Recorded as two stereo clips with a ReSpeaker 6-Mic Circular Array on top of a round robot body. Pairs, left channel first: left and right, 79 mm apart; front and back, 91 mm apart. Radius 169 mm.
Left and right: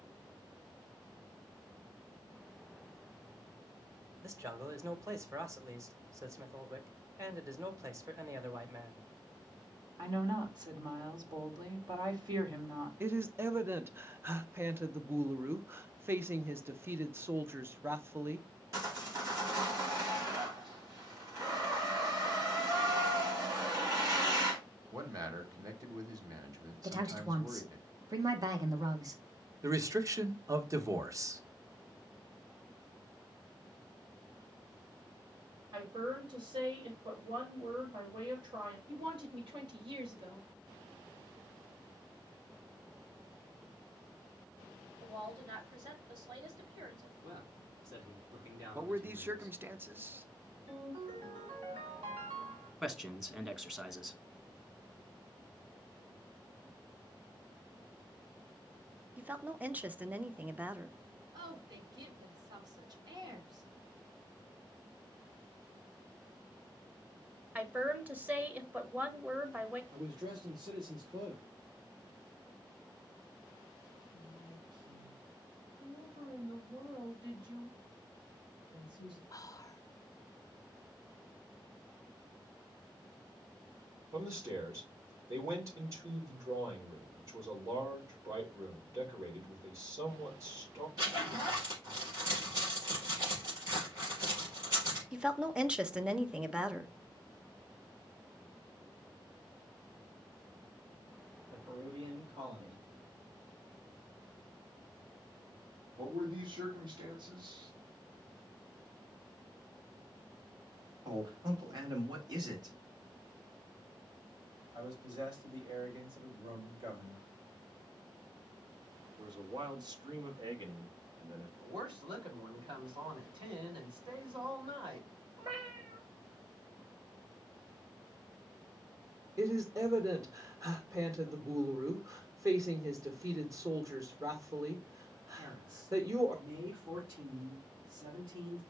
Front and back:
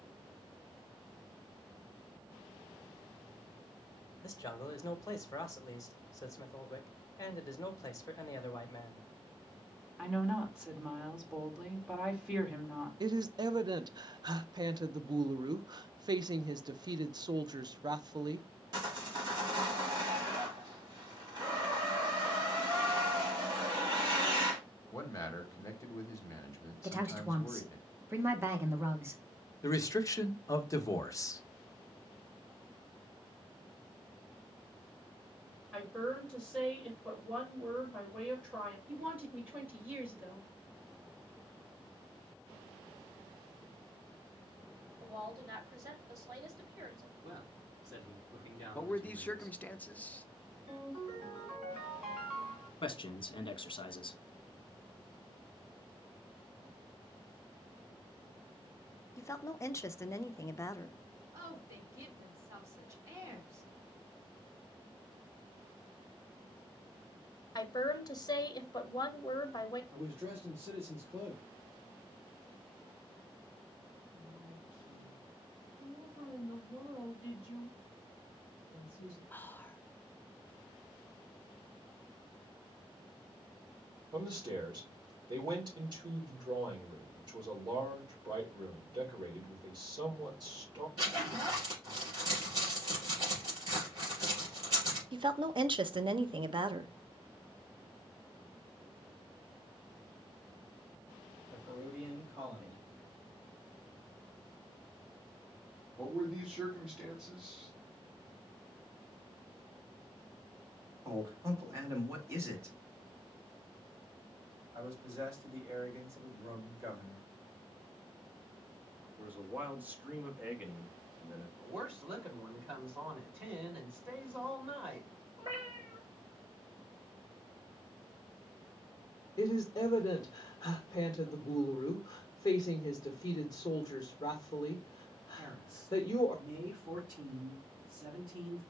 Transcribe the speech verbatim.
"This jungle is no place for us, at least," said Smith Oldwick, "and it is no place for any other white man." "I know not," said Myles, boldly, "but I fear him not." "It is evident," panted the Boolooroo, facing his defeated soldiers wrathfully. One matter connected with his management Get out at once. Bring my bag and the rugs. The restriction of divorce. I burn to say in but one word by way of triumph. You wanted me twenty years ago. The wall did not present the slightest appearance of... Well, said he, looking down... What were these circumstances? Questions and exercises. He felt no interest in anything about her. Oh, they give themselves such airs. I burn to say in but one word by way... I was dressed in citizen's clothes. Never in the world did you... From the stairs, they went into the drawing room, which was a large, bright room, decorated with a somewhat stark... He felt no interest in anything about her. The Peruvian colony. What were these circumstances? Oh, Uncle Adam, what is it? I was possessed with the arrogance of a grown governor. There was a wild scream of agony, and then a... The worst-looking one comes on at ten and stays all night. "It is evident," panted the Boolooroo, facing his defeated soldiers wrathfully, "Paris, that you are..." May fourteenth, seventeen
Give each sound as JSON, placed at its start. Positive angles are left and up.
{"t": 4.2, "sound": "a man speaking", "azimuth_deg": -45, "distance_m": 1.2}
{"t": 10.0, "sound": "a woman speaking", "azimuth_deg": -100, "distance_m": 1.5}
{"t": 13.0, "sound": "a woman speaking", "azimuth_deg": -145, "distance_m": 0.5}
{"t": 18.7, "sound": "sawing", "azimuth_deg": -140, "distance_m": 2.0}
{"t": 24.9, "sound": "a man speaking", "azimuth_deg": -55, "distance_m": 1.2}
{"t": 26.8, "sound": "a woman speaking", "azimuth_deg": -120, "distance_m": 0.9}
{"t": 29.6, "sound": "a man speaking", "azimuth_deg": -50, "distance_m": 0.9}
{"t": 35.7, "sound": "a woman speaking", "azimuth_deg": -105, "distance_m": 2.0}
{"t": 38.9, "sound": "a woman speaking", "azimuth_deg": -110, "distance_m": 3.5}
{"t": 45.0, "sound": "a woman speaking", "azimuth_deg": -130, "distance_m": 2.5}
{"t": 47.2, "sound": "a man speaking", "azimuth_deg": -135, "distance_m": 3.0}
{"t": 48.8, "sound": "a man speaking", "azimuth_deg": -55, "distance_m": 0.6}
{"t": 50.7, "sound": "a ringtone", "azimuth_deg": -100, "distance_m": 2.0}
{"t": 52.8, "sound": "a man speaking", "azimuth_deg": -5, "distance_m": 1.0}
{"t": 59.2, "sound": "a woman speaking", "azimuth_deg": -35, "distance_m": 0.7}
{"t": 61.3, "sound": "a woman speaking", "azimuth_deg": -125, "distance_m": 1.7}
{"t": 67.5, "sound": "a woman speaking", "azimuth_deg": -25, "distance_m": 1.1}
{"t": 69.9, "sound": "a man speaking", "azimuth_deg": -115, "distance_m": 1.6}
{"t": 74.1, "sound": "a woman speaking", "azimuth_deg": -115, "distance_m": 3.0}
{"t": 79.3, "sound": "whispering", "azimuth_deg": 65, "distance_m": 0.7}
{"t": 84.1, "sound": "a man speaking", "azimuth_deg": -140, "distance_m": 3.5}
{"t": 91.0, "sound": "a zipper", "azimuth_deg": -135, "distance_m": 3.5}
{"t": 95.1, "sound": "a woman speaking", "azimuth_deg": -165, "distance_m": 0.7}
{"t": 101.5, "sound": "a man speaking", "azimuth_deg": -100, "distance_m": 1.9}
{"t": 106.0, "sound": "a man speaking", "azimuth_deg": -95, "distance_m": 1.5}
{"t": 111.0, "sound": "a man speaking", "azimuth_deg": -120, "distance_m": 1.7}
{"t": 114.7, "sound": "a man speaking", "azimuth_deg": -125, "distance_m": 3.5}
{"t": 119.2, "sound": "a man speaking", "azimuth_deg": -110, "distance_m": 1.2}
{"t": 121.6, "sound": "a woman speaking", "azimuth_deg": -110, "distance_m": 2.0}
{"t": 125.4, "sound": "a cat meowing", "azimuth_deg": -120, "distance_m": 2.5}
{"t": 129.4, "sound": "a woman speaking", "azimuth_deg": -45, "distance_m": 1.0}
{"t": 135.3, "sound": "a man speaking", "azimuth_deg": -135, "distance_m": 3.0}